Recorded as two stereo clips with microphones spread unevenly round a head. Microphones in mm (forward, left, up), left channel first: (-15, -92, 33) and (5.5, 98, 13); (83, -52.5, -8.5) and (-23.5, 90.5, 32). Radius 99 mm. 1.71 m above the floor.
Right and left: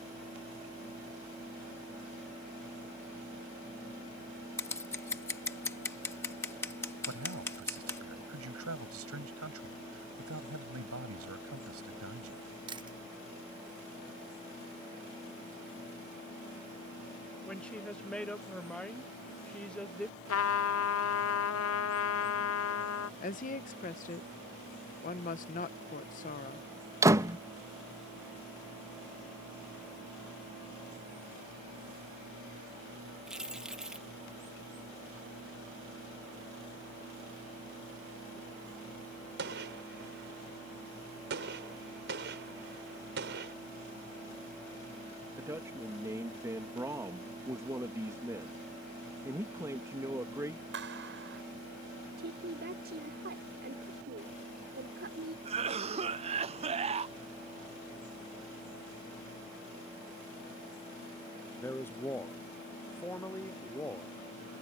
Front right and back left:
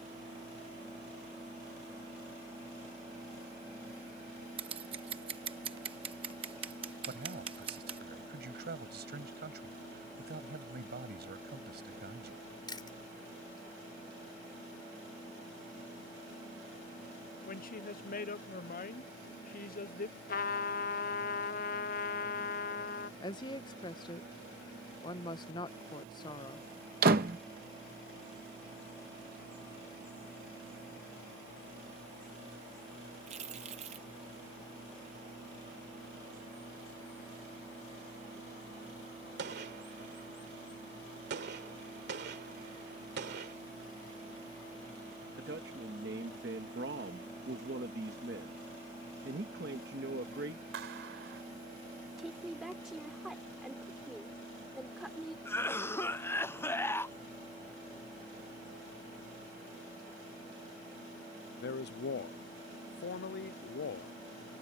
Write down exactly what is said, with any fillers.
But how, persisted Barry, could you travel to strange country without heavenly bodies or a compass to guide you? When she has made up her mind, she's as if... As he expressed it, one must not court sorrow. A Dutchman named Van Braam was one of these men, and he claimed to know a great... Take me back to your hut and cook me, and cut me... There is war. Formerly war.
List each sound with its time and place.
4.6 s scissors: 170° right
7.1 s a man speaking: 95° left
12.7 s chewing: 15° left
17.5 s a woman speaking: 10° right
20.3 s a trumpet: 105° right
23.2 s a woman speaking: 130° right
27.0 s a door slam: 160° left
33.3 s keys jangling: 175° left
39.4 s a gunshot: 120° left
45.4 s a man speaking: 160° left
50.7 s a clap: 115° left
52.2 s a woman speaking: 40° left
55.5 s a cough: 25° left
61.6 s a man speaking: 20° right